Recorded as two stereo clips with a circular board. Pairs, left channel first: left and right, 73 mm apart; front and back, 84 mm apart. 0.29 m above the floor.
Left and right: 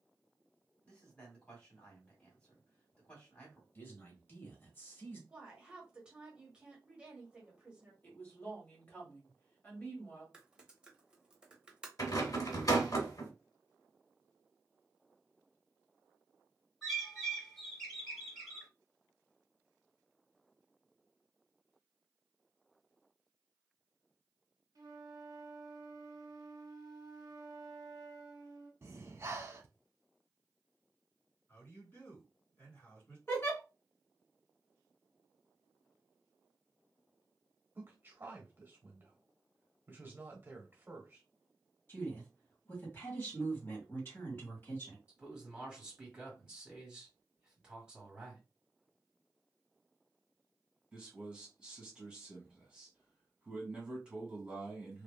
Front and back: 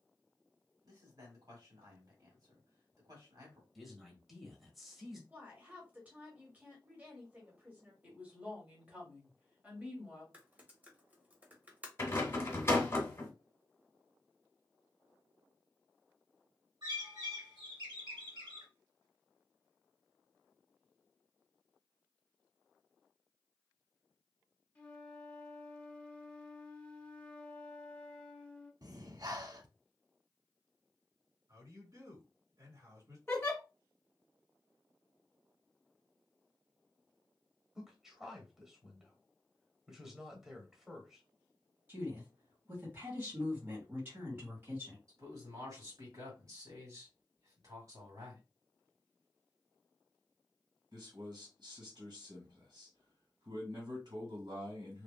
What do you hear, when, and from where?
0.8 s a man speaking: 160° left, 1.8 m
3.8 s a man speaking: 90° left, 1.2 m
5.3 s a woman speaking: 140° right, 1.0 m
8.0 s a woman speaking: 130° left, 1.5 m
10.3 s typing on a keyboard: 140° right, 0.8 m
12.0 s a rattle: 60° left, 0.9 m
16.8 s a bird: 175° left, 1.6 m
24.8 s a flute: 70° right, 0.7 m
28.8 s breathing: 140° right, 0.5 m
31.5 s a man speaking: 145° left, 2 m
33.3 s a giggle: 50° left, 1.4 m
37.8 s a man speaking: 100° right, 1.0 m
41.9 s a woman speaking: 130° left, 1.9 m
45.1 s a man speaking: 165° right, 2.0 m
50.9 s a man speaking: 165° right, 1.9 m